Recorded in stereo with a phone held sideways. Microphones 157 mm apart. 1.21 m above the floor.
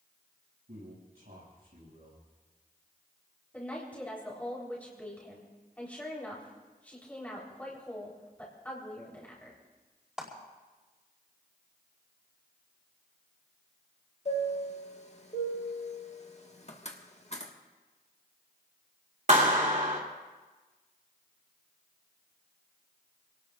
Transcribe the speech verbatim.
The knight did as the old witch bade him, and sure enough, she came out quite whole, but uglier than ever.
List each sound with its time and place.
0.7 s a man speaking: 85° right, 7 m
3.5 s a woman speaking: 10° left (ahead or behind), 3.5 m
10.2 s a clap: 5° right (ahead or behind), 4.5 m
14.2 s a chime: 45° left (ahead or behind), 1.4 m
19.3 s a clap: 50° right (ahead or behind), 2.5 m